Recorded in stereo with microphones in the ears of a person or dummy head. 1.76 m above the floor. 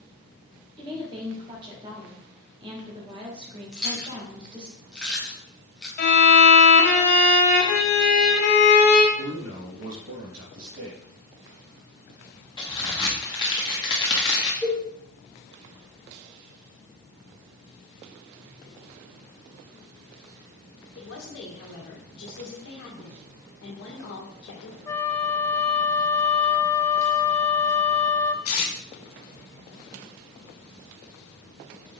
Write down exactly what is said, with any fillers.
He made a vain clutch at Dolly, and with a wild scream went down into distance. Bruno was burnt at the stake. It was made, however, just as if they had been, and one and all kept it.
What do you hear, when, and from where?
0.8 s a woman speaking: 25° right (ahead or behind), 2.5 m
3.7 s chewing: centre (ahead or behind), 2 m
6.0 s a violin: 50° left (ahead or behind), 0.9 m
9.2 s a man speaking: 80° right, 2.5 m
12.6 s a crack: 15° left (ahead or behind), 1.0 m
14.6 s a cowbell: 5° right (ahead or behind), 3 m
20.9 s a woman speaking: 75° left (ahead or behind), 1.7 m
24.9 s a flute: 15° left (ahead or behind), 0.5 m
28.4 s tape being pulled: 45° left (ahead or behind), 3.5 m